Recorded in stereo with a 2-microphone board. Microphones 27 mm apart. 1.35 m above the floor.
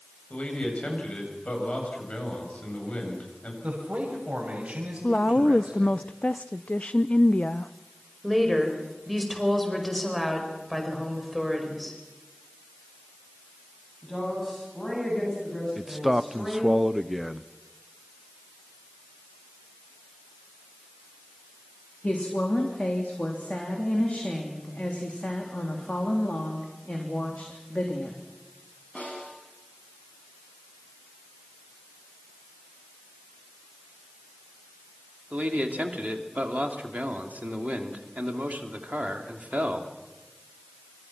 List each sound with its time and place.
0.3 s a man speaking: 55° left (ahead or behind), 8 m
3.6 s a man speaking: 55° right (ahead or behind), 6 m
5.0 s a woman speaking: 55° left (ahead or behind), 0.5 m
8.2 s a woman speaking: 5° left (ahead or behind), 5 m
14.0 s a woman speaking: 20° left (ahead or behind), 8.5 m
15.8 s a man speaking: 20° right (ahead or behind), 0.6 m
22.0 s a woman speaking: 65° left (ahead or behind), 3 m
28.9 s a snare drum: 75° left (ahead or behind), 9.5 m
35.3 s a man speaking: 70° right (ahead or behind), 3 m